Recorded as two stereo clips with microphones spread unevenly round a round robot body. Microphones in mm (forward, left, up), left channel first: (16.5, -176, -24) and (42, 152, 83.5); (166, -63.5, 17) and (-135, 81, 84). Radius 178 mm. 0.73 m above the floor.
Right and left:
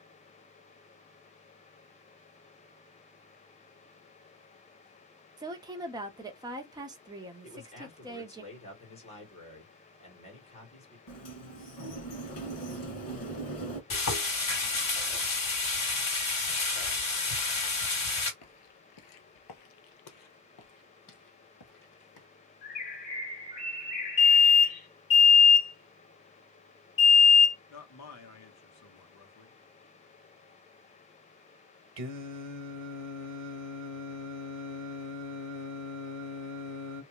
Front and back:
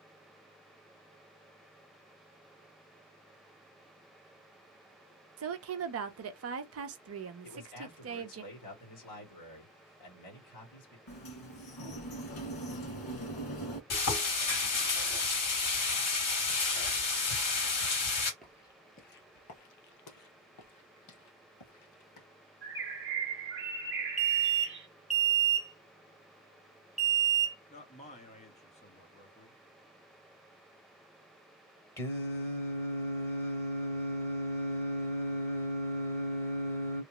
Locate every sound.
5.4 s a woman speaking: 175° right, 0.8 m
7.4 s a man speaking: 35° right, 2 m
11.1 s a sliding door: 60° right, 1.6 m
13.9 s frying: 60° right, 2.5 m
18.4 s footsteps: 140° right, 0.8 m; by 22.3 s 50° right, 2 m
22.6 s a bird: 145° right, 1.2 m
24.2 s an alarm: 110° right, 1.2 m
27.7 s a man speaking: 90° right, 1.1 m
32.0 s singing: 60° left, 0.9 m